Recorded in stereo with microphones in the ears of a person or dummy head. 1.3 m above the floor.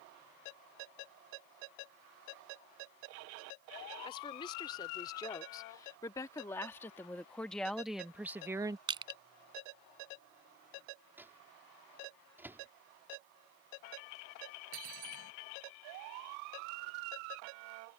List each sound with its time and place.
4.0 s a woman speaking: 25° left (ahead or behind); by 8.8 s 20° right (ahead or behind)
8.9 s crushing: 25° right (ahead or behind)
11.2 s a microwave: 5° right (ahead or behind)
14.7 s cutlery clinking: 80° right